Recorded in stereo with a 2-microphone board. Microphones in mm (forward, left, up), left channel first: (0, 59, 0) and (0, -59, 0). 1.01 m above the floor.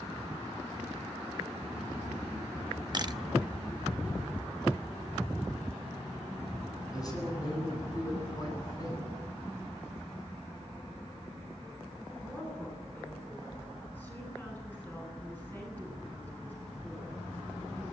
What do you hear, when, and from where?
2.9 s a camera shutter: 35° right (ahead or behind), 0.7 m
6.9 s a man speaking: 30° left (ahead or behind), 8.5 m
12.2 s a woman speaking: 15° left (ahead or behind), 9.5 m